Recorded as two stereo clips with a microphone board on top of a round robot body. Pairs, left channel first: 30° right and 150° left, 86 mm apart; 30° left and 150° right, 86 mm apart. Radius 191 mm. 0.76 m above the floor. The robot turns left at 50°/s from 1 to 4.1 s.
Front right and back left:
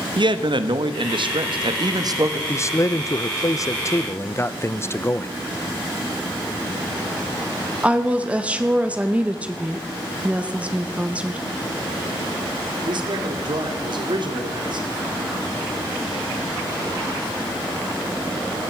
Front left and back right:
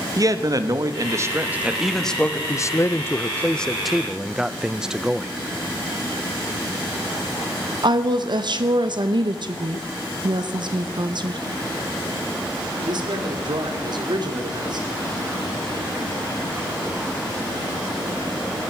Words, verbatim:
He had been annoyed and distressed, had even spoken. He slid into her place at table and got things to going. I was as sure as I needed to be, Nelson Smith answered. This method of drawing was originally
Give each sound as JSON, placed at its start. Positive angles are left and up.
{"t": 0.2, "sound": "a man speaking", "azimuth_deg": 165, "distance_m": 1.3}
{"t": 2.5, "sound": "a man speaking", "azimuth_deg": 10, "distance_m": 0.7}
{"t": 7.8, "sound": "a woman speaking", "azimuth_deg": -135, "distance_m": 1.1}
{"t": 12.8, "sound": "a man speaking", "azimuth_deg": 180, "distance_m": 2.0}